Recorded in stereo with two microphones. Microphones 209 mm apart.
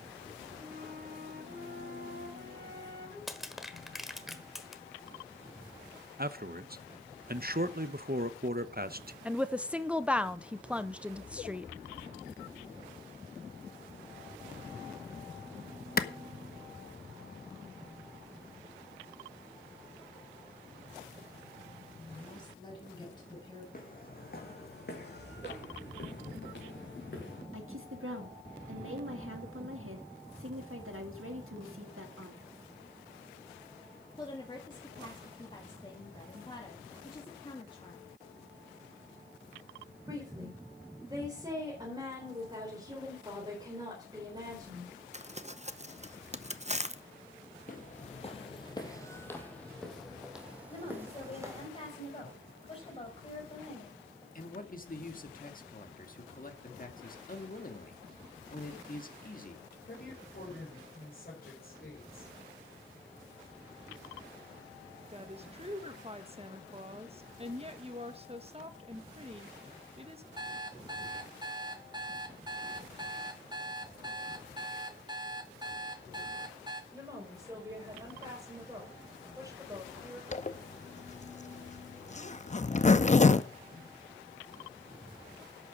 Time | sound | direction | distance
0.6 | a flute | 50° right (ahead or behind) | 3.5 m
3.3 | crushing | centre (ahead or behind) | 1.3 m
6.2 | a man speaking | 45° right (ahead or behind) | 0.7 m
9.2 | a woman speaking | 5° right (ahead or behind) | 0.6 m
16.0 | a clap | 45° left (ahead or behind) | 1.0 m
22.0 | a woman speaking | 20° left (ahead or behind) | 7.5 m
23.7 | footsteps | 40° left (ahead or behind) | 2.5 m
27.5 | a woman speaking | 80° right | 2 m
34.2 | a woman speaking | 25° left (ahead or behind) | 1.9 m
40.1 | a woman speaking | 20° right (ahead or behind) | 4.5 m
45.1 | crumpling | 35° right (ahead or behind) | 0.7 m
47.7 | footsteps | 40° left (ahead or behind) | 2 m
50.7 | a woman speaking | 30° left (ahead or behind) | 4.5 m
54.4 | a man speaking | 40° left (ahead or behind) | 1.8 m
59.9 | a woman speaking | 50° left (ahead or behind) | 5 m
65.1 | a woman speaking | 30° right (ahead or behind) | 1.5 m
70.4 | an alarm clock | 20° right (ahead or behind) | 1.4 m
76.9 | a woman speaking | 15° right (ahead or behind) | 6 m
80.3 | a zipper | 35° left (ahead or behind) | 0.6 m